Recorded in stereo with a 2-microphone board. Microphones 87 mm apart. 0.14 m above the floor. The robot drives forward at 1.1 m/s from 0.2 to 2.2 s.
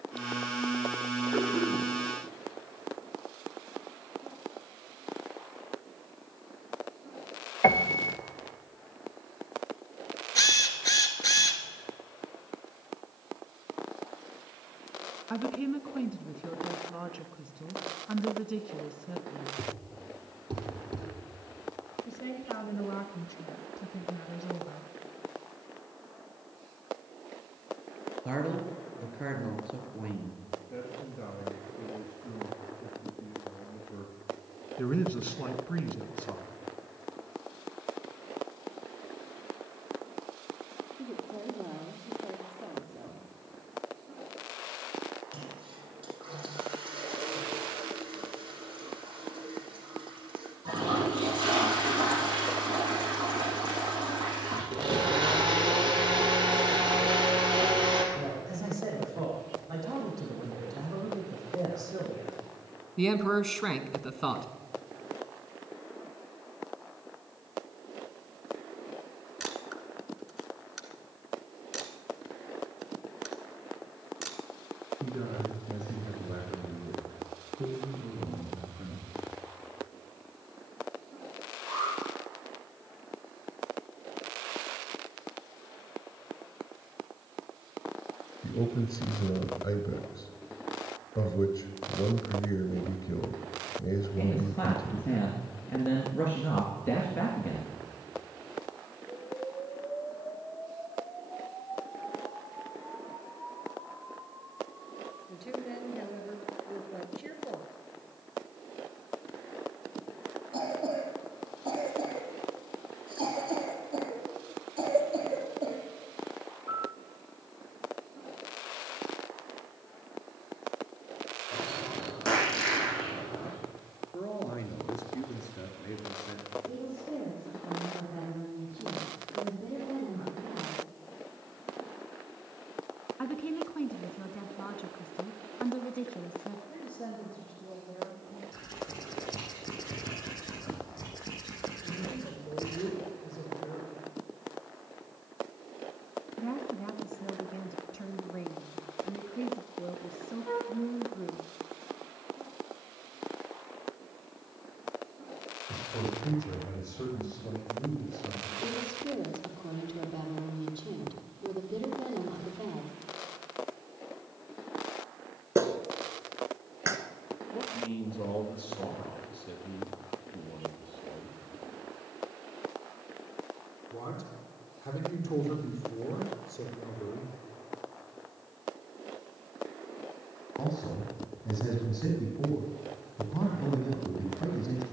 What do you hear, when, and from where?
1.3 s a cough: 10° right (ahead or behind), 6.5 m
7.6 s a piano: 40° left (ahead or behind), 1.0 m
10.3 s a drill: 40° left (ahead or behind), 1.4 m
15.3 s a woman speaking: 10° right (ahead or behind), 1.4 m
19.6 s a thud: 60° right (ahead or behind), 2.5 m
22.0 s a woman speaking: 40° left (ahead or behind), 1.6 m
28.2 s a man speaking: 15° right (ahead or behind), 2.5 m
30.7 s a man speaking: 20° left (ahead or behind), 2.5 m
34.8 s a man speaking: 20° left (ahead or behind), 1.3 m
41.0 s a woman speaking: 40° right (ahead or behind), 3 m
45.3 s a toilet flushing: 75° right (ahead or behind), 5 m
50.6 s a toilet flushing: 60° right (ahead or behind), 9 m
54.7 s a blender: 65° right (ahead or behind), 3.5 m
58.1 s a man speaking: 45° right (ahead or behind), 8 m
63.0 s a man speaking: 5° left (ahead or behind), 1.0 m
69.4 s a camera shutter: 5° right (ahead or behind), 1.8 m
75.0 s a man speaking: 50° right (ahead or behind), 8 m
81.7 s an alarm: 35° right (ahead or behind), 5.5 m
88.4 s a man speaking: 45° left (ahead or behind), 1.5 m
94.2 s a man speaking: 25° left (ahead or behind), 2.5 m
99.1 s an explosion: 10° left (ahead or behind), 3 m
105.3 s a woman speaking: centre (ahead or behind), 3 m
110.5 s a cough: 70° right (ahead or behind), 4.5 m
116.7 s a piano: 60° right (ahead or behind), 1.8 m
121.5 s a bird: 10° left (ahead or behind), 7.5 m
124.1 s a man speaking: 40° left (ahead or behind), 2 m
126.7 s a woman speaking: 25° right (ahead or behind), 5.5 m
133.2 s a woman speaking: 15° left (ahead or behind), 1.1 m
136.7 s a woman speaking: 15° left (ahead or behind), 7 m
138.5 s scissors: 50° left (ahead or behind), 4.5 m
141.8 s a woman speaking: 35° left (ahead or behind), 6 m
146.4 s a woman speaking: 15° left (ahead or behind), 1.1 m
150.4 s a flute: 5° right (ahead or behind), 5.5 m
155.7 s a man speaking: 40° left (ahead or behind), 6 m
158.6 s a woman speaking: 65° right (ahead or behind), 3.5 m
165.6 s a clap: 35° right (ahead or behind), 1.1 m
167.5 s a man speaking: 25° left (ahead or behind), 3 m
173.9 s a man speaking: 35° left (ahead or behind), 4 m
180.6 s a man speaking: 45° left (ahead or behind), 5 m